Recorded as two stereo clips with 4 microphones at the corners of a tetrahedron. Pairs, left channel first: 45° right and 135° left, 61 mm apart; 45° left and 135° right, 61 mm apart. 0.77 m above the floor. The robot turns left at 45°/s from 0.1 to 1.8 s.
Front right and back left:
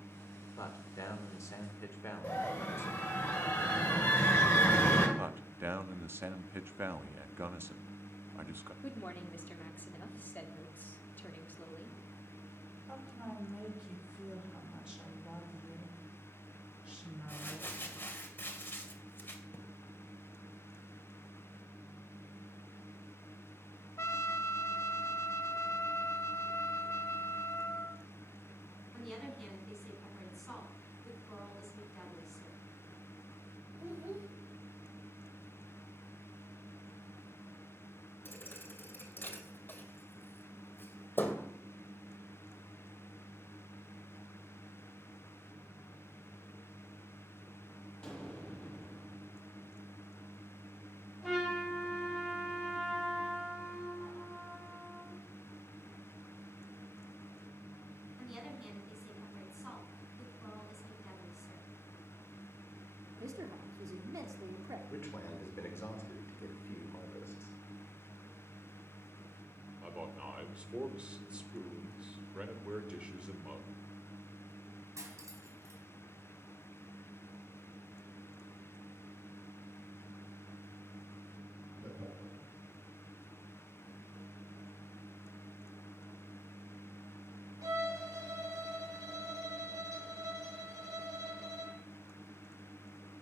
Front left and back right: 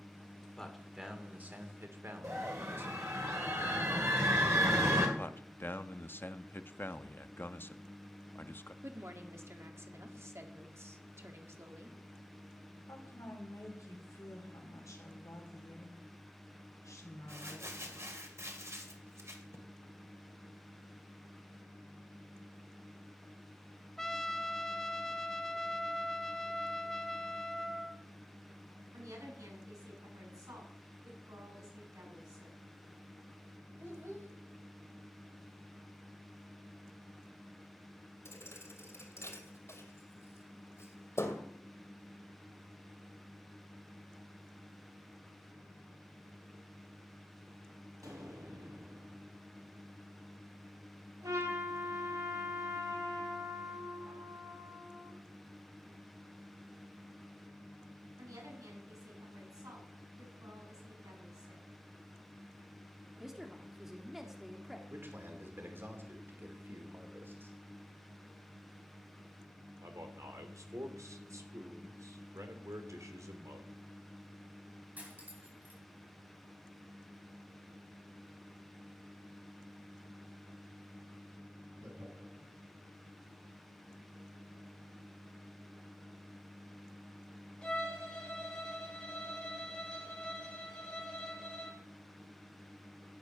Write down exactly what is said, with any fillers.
But down in the Sandpitch Valley. But down in the Sandpitch Valley at Gunnison, I discovered. Good morning, Mister Maximoff, said Roots, turning slowly. How can I make you feel how much I love you? She murmured. On the other hand, they say pepper and salt, with coral is made down with syrup. Mm-hmm. Mister Hawks was immensely impressed. Richland has been exhausted to get a few harvests. I bought knives, forks, and spoons, graniteware dishes, and mugs.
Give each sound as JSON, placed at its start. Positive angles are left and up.
{"t": 0.6, "sound": "a man speaking", "azimuth_deg": -35, "distance_m": 2.5}
{"t": 2.2, "sound": "a scream", "azimuth_deg": -100, "distance_m": 2.5}
{"t": 5.2, "sound": "a man speaking", "azimuth_deg": 90, "distance_m": 0.8}
{"t": 8.8, "sound": "a woman speaking", "azimuth_deg": -100, "distance_m": 1.8}
{"t": 12.9, "sound": "a woman speaking", "azimuth_deg": 60, "distance_m": 3.0}
{"t": 17.3, "sound": "crumpling", "azimuth_deg": -100, "distance_m": 2.5}
{"t": 24.0, "sound": "a trumpet", "azimuth_deg": -35, "distance_m": 0.8}
{"t": 28.9, "sound": "a woman speaking", "azimuth_deg": -130, "distance_m": 7.0}
{"t": 33.8, "sound": "a child speaking", "azimuth_deg": 180, "distance_m": 4.0}
{"t": 38.2, "sound": "a thud", "azimuth_deg": 10, "distance_m": 2.0}
{"t": 48.0, "sound": "an explosion", "azimuth_deg": -120, "distance_m": 3.5}
{"t": 51.2, "sound": "a trumpet", "azimuth_deg": -135, "distance_m": 9.0}
{"t": 58.2, "sound": "a woman speaking", "azimuth_deg": -140, "distance_m": 6.5}
{"t": 63.2, "sound": "a woman speaking", "azimuth_deg": 140, "distance_m": 1.7}
{"t": 64.9, "sound": "a man speaking", "azimuth_deg": -85, "distance_m": 2.5}
{"t": 69.8, "sound": "a man speaking", "azimuth_deg": -155, "distance_m": 2.5}
{"t": 75.0, "sound": "cutlery clinking", "azimuth_deg": 165, "distance_m": 4.0}
{"t": 81.8, "sound": "laughter", "azimuth_deg": -170, "distance_m": 6.5}
{"t": 87.6, "sound": "a violin", "azimuth_deg": 120, "distance_m": 4.0}